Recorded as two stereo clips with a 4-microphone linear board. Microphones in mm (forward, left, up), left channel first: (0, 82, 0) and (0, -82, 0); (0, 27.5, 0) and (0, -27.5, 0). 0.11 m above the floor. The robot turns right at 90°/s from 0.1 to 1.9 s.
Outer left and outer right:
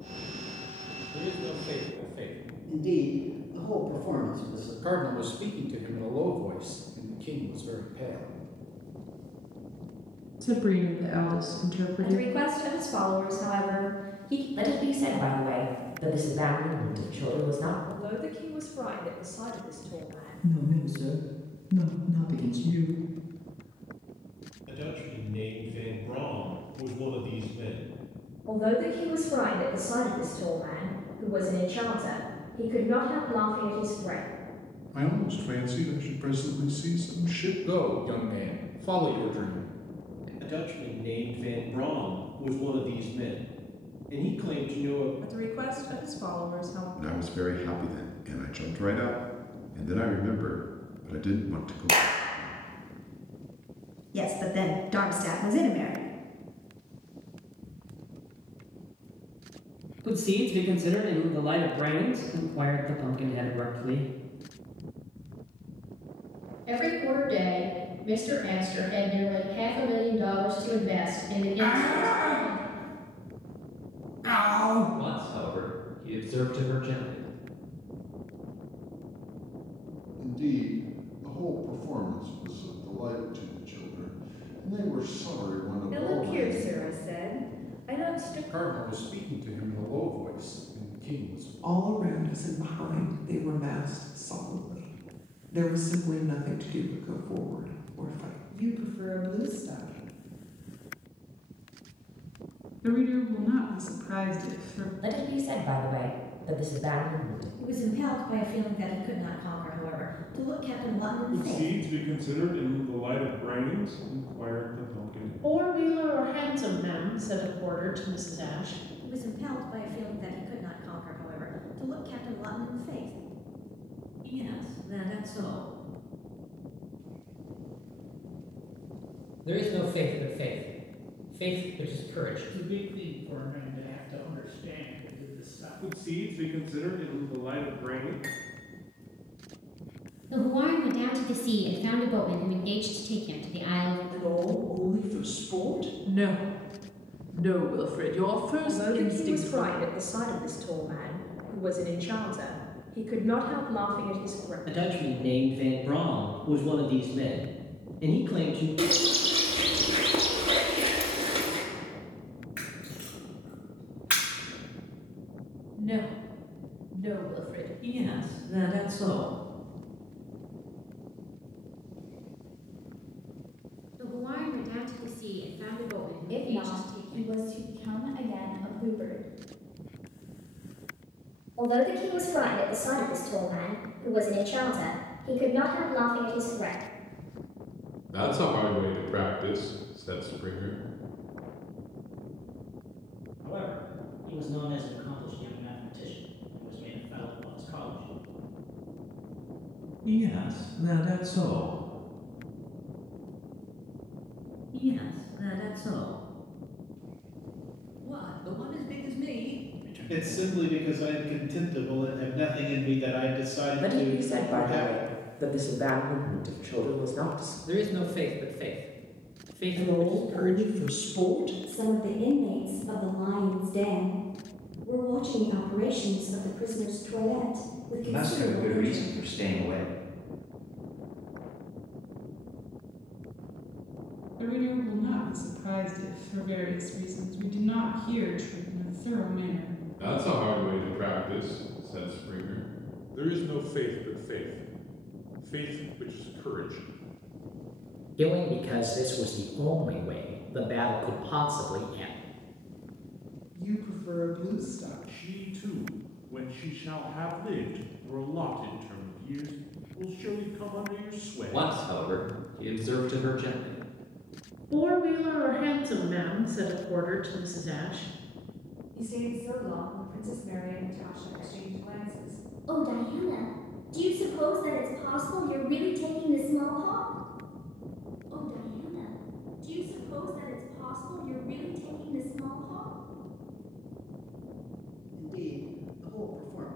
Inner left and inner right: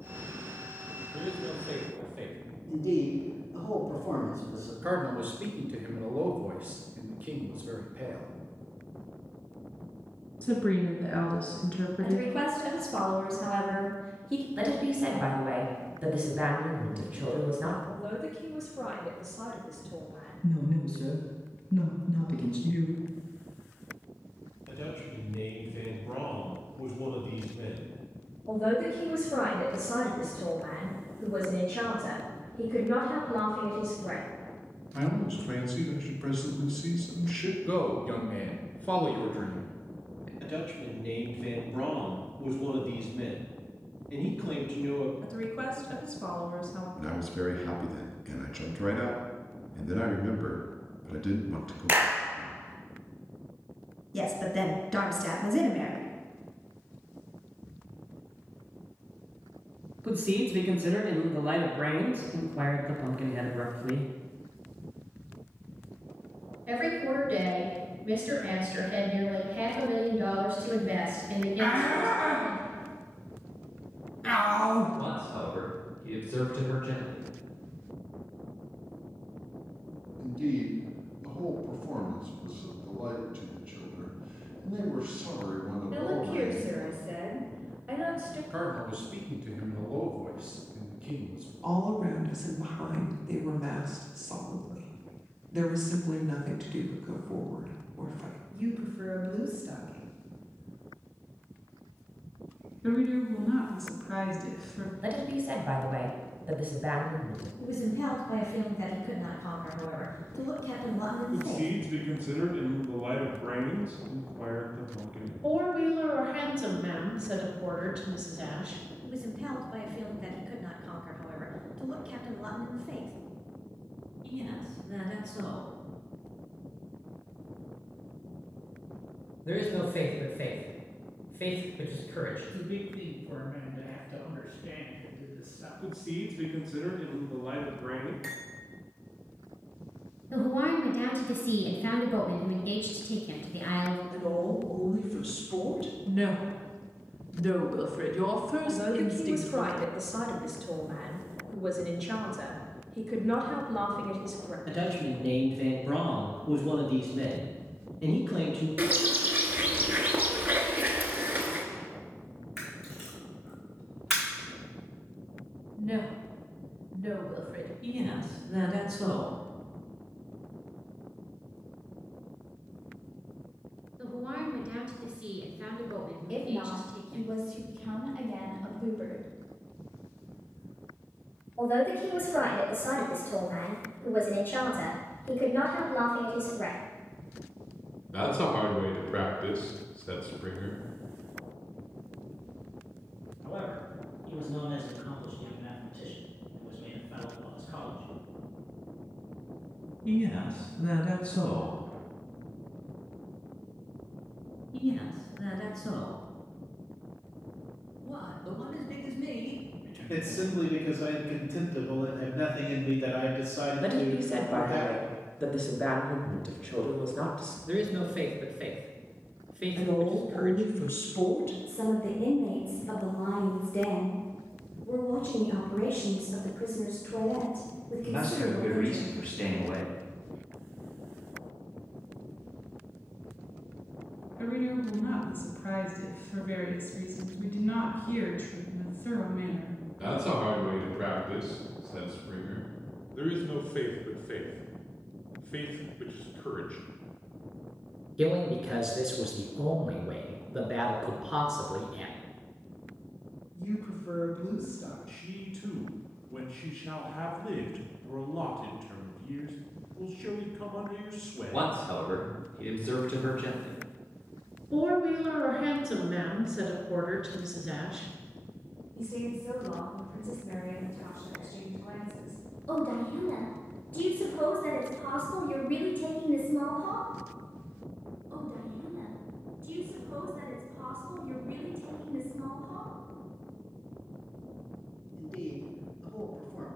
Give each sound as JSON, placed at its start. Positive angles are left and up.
{"t": 1.1, "sound": "a man speaking", "azimuth_deg": 140, "distance_m": 2.0}
{"t": 2.7, "sound": "a man speaking", "side_deg": 60, "distance_m": 2.5}
{"t": 4.8, "sound": "a man speaking", "side_deg": -35, "distance_m": 1.2}
{"t": 10.4, "sound": "a woman speaking", "side_deg": 25, "distance_m": 1.3}
{"t": 12.0, "sound": "a woman speaking", "side_deg": 5, "distance_m": 2.5}
{"t": 14.6, "sound": "a woman speaking", "side_deg": -30, "distance_m": 1.8}
{"t": 17.9, "sound": "a man speaking", "side_deg": 0, "distance_m": 2.5}
{"t": 20.4, "sound": "a man speaking", "side_deg": 20, "distance_m": 1.3}
{"t": 24.7, "sound": "a man speaking", "side_deg": 50, "distance_m": 3.0}
{"t": 28.5, "sound": "a man speaking", "side_deg": 15, "distance_m": 1.9}
{"t": 34.9, "sound": "a man speaking", "side_deg": 5, "distance_m": 1.5}
{"t": 37.7, "sound": "a man speaking", "side_deg": 25, "distance_m": 1.1}
{"t": 40.4, "sound": "a man speaking", "side_deg": 15, "distance_m": 2.0}
{"t": 45.2, "sound": "a woman speaking", "side_deg": 20, "distance_m": 1.2}
{"t": 47.0, "sound": "a man speaking", "side_deg": 5, "distance_m": 1.1}
{"t": 51.9, "sound": "a clap", "side_deg": -40, "distance_m": 1.2}
{"t": 54.1, "sound": "a woman speaking", "side_deg": 5, "distance_m": 1.2}
{"t": 60.0, "sound": "a man speaking", "side_deg": -35, "distance_m": 2.0}
{"t": 66.7, "sound": "a woman speaking", "side_deg": -30, "distance_m": 1.7}
{"t": 71.6, "sound": "a shout", "side_deg": 20, "distance_m": 1.4}
{"t": 75.0, "sound": "a man speaking", "side_deg": 40, "distance_m": 1.9}
{"t": 80.2, "sound": "a man speaking", "side_deg": -25, "distance_m": 2.5}
{"t": 85.9, "sound": "a woman speaking", "side_deg": -20, "distance_m": 1.7}
{"t": 88.5, "sound": "a man speaking", "side_deg": -20, "distance_m": 1.6}
{"t": 91.6, "sound": "a woman speaking", "side_deg": -10, "distance_m": 2.0}
{"t": 98.5, "sound": "a woman speaking", "side_deg": -35, "distance_m": 1.8}
{"t": 102.8, "sound": "a woman speaking", "side_deg": 5, "distance_m": 1.4}
{"t": 105.0, "sound": "a woman speaking", "side_deg": -30, "distance_m": 1.3}
{"t": 107.6, "sound": "a woman speaking", "side_deg": 60, "distance_m": 2.5}
{"t": 111.3, "sound": "a man speaking", "side_deg": -30, "distance_m": 2.0}
{"t": 115.4, "sound": "a woman speaking", "side_deg": -20, "distance_m": 2.0}
{"t": 119.0, "sound": "a woman speaking", "side_deg": -15, "distance_m": 1.6}
{"t": 124.2, "sound": "a man speaking", "side_deg": -15, "distance_m": 2.0}
{"t": 129.4, "sound": "a man speaking", "side_deg": 35, "distance_m": 2.0}
{"t": 132.4, "sound": "a man speaking", "side_deg": 30, "distance_m": 1.9}
{"t": 135.8, "sound": "a man speaking", "side_deg": -10, "distance_m": 1.2}
{"t": 138.2, "sound": "cutlery clinking", "side_deg": -5, "distance_m": 1.3}
{"t": 140.3, "sound": "a woman speaking", "side_deg": 40, "distance_m": 1.5}
{"t": 144.1, "sound": "a woman speaking", "side_deg": 0, "distance_m": 3.0}
{"t": 146.1, "sound": "a woman speaking", "side_deg": 0, "distance_m": 1.1}
{"t": 148.6, "sound": "a man speaking", "side_deg": -5, "distance_m": 1.6}
{"t": 154.7, "sound": "a man speaking", "side_deg": 5, "distance_m": 1.4}
{"t": 158.8, "sound": "a bird", "side_deg": -35, "distance_m": 0.7}
{"t": 162.6, "sound": "a camera shutter", "side_deg": -5, "distance_m": 3.0}
{"t": 165.8, "sound": "a woman speaking", "side_deg": -30, "distance_m": 1.4}
{"t": 167.8, "sound": "a man speaking", "side_deg": -15, "distance_m": 2.0}
{"t": 174.0, "sound": "a woman speaking", "side_deg": -20, "distance_m": 1.4}
{"t": 176.3, "sound": "a woman speaking", "side_deg": -15, "distance_m": 3.0}
{"t": 181.6, "sound": "a man speaking", "side_deg": 35, "distance_m": 2.5}
{"t": 188.1, "sound": "a man speaking", "side_deg": 20, "distance_m": 1.4}
{"t": 193.4, "sound": "a man speaking", "side_deg": 20, "distance_m": 2.5}
{"t": 200.1, "sound": "a man speaking", "side_deg": 25, "distance_m": 1.2}
{"t": 204.7, "sound": "a man speaking", "side_deg": 10, "distance_m": 1.6}
{"t": 208.0, "sound": "a man speaking", "side_deg": 0, "distance_m": 1.9}
{"t": 210.1, "sound": "a man speaking", "side_deg": 40, "distance_m": 2.5}
{"t": 213.8, "sound": "a woman speaking", "side_deg": 15, "distance_m": 1.5}
{"t": 217.7, "sound": "a man speaking", "side_deg": -20, "distance_m": 1.1}
{"t": 219.8, "sound": "a woman speaking", "side_deg": 50, "distance_m": 1.6}
{"t": 221.7, "sound": "a woman speaking", "side_deg": 35, "distance_m": 1.3}
{"t": 228.0, "sound": "a man speaking", "side_deg": 15, "distance_m": 2.5}
{"t": 234.4, "sound": "a woman speaking", "side_deg": 35, "distance_m": 1.7}
{"t": 240.0, "sound": "a man speaking", "side_deg": -15, "distance_m": 2.0}
{"t": 243.1, "sound": "a man speaking", "side_deg": 25, "distance_m": 1.2}
{"t": 248.2, "sound": "a man speaking", "side_deg": -10, "distance_m": 1.6}
{"t": 253.5, "sound": "a woman speaking", "side_deg": 35, "distance_m": 3.0}
{"t": 255.1, "sound": "a man speaking", "side_deg": 10, "distance_m": 1.2}
{"t": 261.5, "sound": "a man speaking", "side_deg": 25, "distance_m": 1.6}
{"t": 264.7, "sound": "a woman speaking", "side_deg": -10, "distance_m": 1.6}
{"t": 268.9, "sound": "a woman speaking", "side_deg": 50, "distance_m": 2.5}
{"t": 272.7, "sound": "a woman speaking", "side_deg": 25, "distance_m": 2.5}
{"t": 278.3, "sound": "a woman speaking", "side_deg": -35, "distance_m": 1.6}
{"t": 285.2, "sound": "a man speaking", "side_deg": 15, "distance_m": 1.6}